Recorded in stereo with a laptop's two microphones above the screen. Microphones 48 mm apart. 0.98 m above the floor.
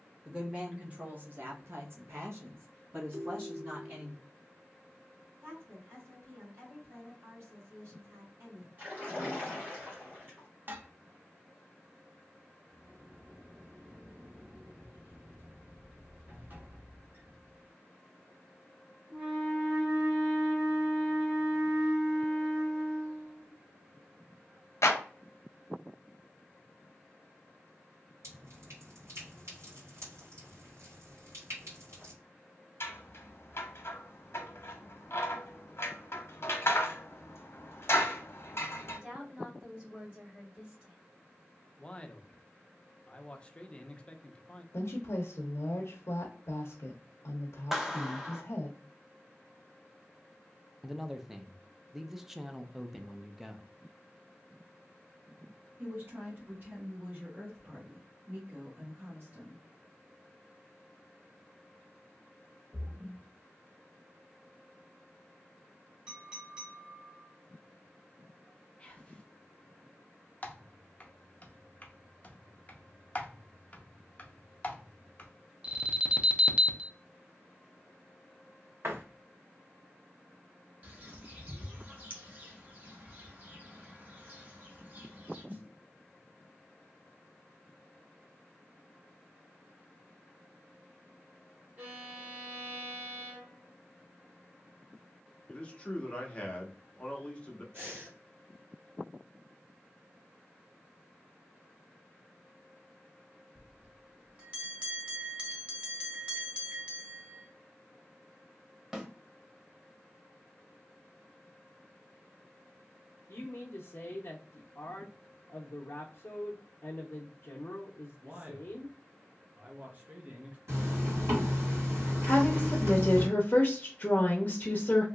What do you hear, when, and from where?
0.2 s a woman speaking: 15° right (ahead or behind), 1.0 m; by 4.1 s 50° right (ahead or behind), 1.7 m
3.1 s a ringtone: 45° right (ahead or behind), 1.2 m
5.4 s a woman speaking: 65° right (ahead or behind), 2.5 m
8.8 s a splash: 40° right (ahead or behind), 1.5 m
10.7 s dishes clattering: 45° right (ahead or behind), 0.6 m
12.7 s a sliding door: 40° right (ahead or behind), 0.9 m
19.1 s a flute: 30° right (ahead or behind), 1.4 m
24.8 s a clap: 80° left, 0.7 m
28.2 s dripping: 80° right, 2 m
32.8 s scissors: 60° left (ahead or behind), 0.9 m
38.9 s a woman speaking: 30° right (ahead or behind), 1.7 m
41.8 s a man speaking: 20° left (ahead or behind), 0.6 m
44.7 s a woman speaking: 65° left (ahead or behind), 0.7 m
47.7 s a clap: 5° right (ahead or behind), 0.5 m
50.8 s a man speaking: 5° right (ahead or behind), 0.5 m
55.8 s a woman speaking: 45° right (ahead or behind), 1.0 m
62.7 s a splash: 35° right (ahead or behind), 1.2 m
66.1 s a clink: 25° right (ahead or behind), 1.9 m
68.8 s whispering: 20° left (ahead or behind), 0.7 m
70.4 s typing on a keyboard: 30° left (ahead or behind), 0.6 m
75.6 s an alarm: 25° right (ahead or behind), 0.6 m
78.8 s a door slam: 65° right (ahead or behind), 0.9 m
80.8 s a bird: 35° right (ahead or behind), 1.2 m
85.5 s a snare drum: 35° right (ahead or behind), 0.8 m
91.8 s a violin: 50° right (ahead or behind), 1.8 m
95.5 s a man speaking: 25° left (ahead or behind), 0.9 m
97.7 s breathing: 55° right (ahead or behind), 1.8 m
103.5 s a bell: 25° right (ahead or behind), 1.3 m
108.9 s a snare drum: 10° right (ahead or behind), 1.3 m
113.3 s a man speaking: 60° left (ahead or behind), 0.7 m
118.2 s a man speaking: 35° right (ahead or behind), 0.7 m
120.7 s a zipper: 80° right, 2.5 m
122.3 s a woman speaking: 30° left (ahead or behind), 0.7 m